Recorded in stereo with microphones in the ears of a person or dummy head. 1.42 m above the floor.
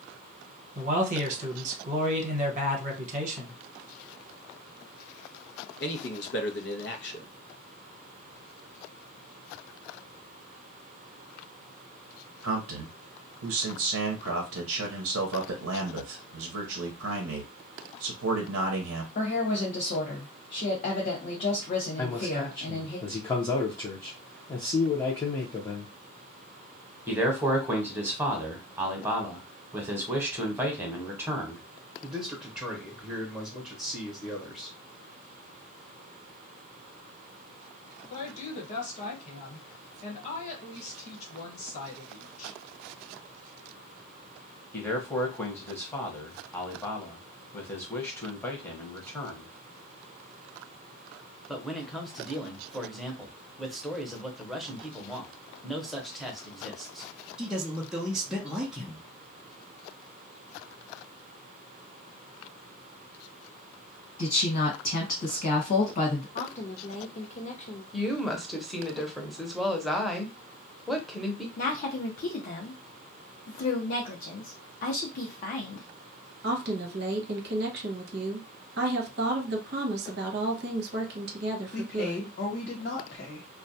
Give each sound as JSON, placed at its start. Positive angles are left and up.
{"t": 0.8, "sound": "a man speaking", "side_deg": -45, "distance_m": 1.0}
{"t": 5.8, "sound": "a man speaking", "side_deg": 55, "distance_m": 0.7}
{"t": 12.4, "sound": "a man speaking", "side_deg": -80, "distance_m": 0.6}
{"t": 19.1, "sound": "a woman speaking", "side_deg": 65, "distance_m": 1.2}
{"t": 22.0, "sound": "a man speaking", "side_deg": 30, "distance_m": 0.6}
{"t": 27.1, "sound": "a man speaking", "side_deg": -20, "distance_m": 0.9}
{"t": 32.0, "sound": "a man speaking", "side_deg": -15, "distance_m": 0.8}
{"t": 38.1, "sound": "a woman speaking", "side_deg": 40, "distance_m": 1.3}
{"t": 44.7, "sound": "a man speaking", "side_deg": 20, "distance_m": 0.8}
{"t": 51.5, "sound": "a man speaking", "side_deg": -5, "distance_m": 0.7}
{"t": 57.4, "sound": "a man speaking", "side_deg": -5, "distance_m": 0.5}
{"t": 64.2, "sound": "a woman speaking", "side_deg": 55, "distance_m": 1.4}
{"t": 66.3, "sound": "a woman speaking", "side_deg": 45, "distance_m": 0.8}
{"t": 67.9, "sound": "a woman speaking", "side_deg": -5, "distance_m": 0.7}
{"t": 71.6, "sound": "a woman speaking", "side_deg": 55, "distance_m": 0.6}
{"t": 76.4, "sound": "a woman speaking", "side_deg": -60, "distance_m": 0.7}
{"t": 81.7, "sound": "a woman speaking", "side_deg": 60, "distance_m": 1.2}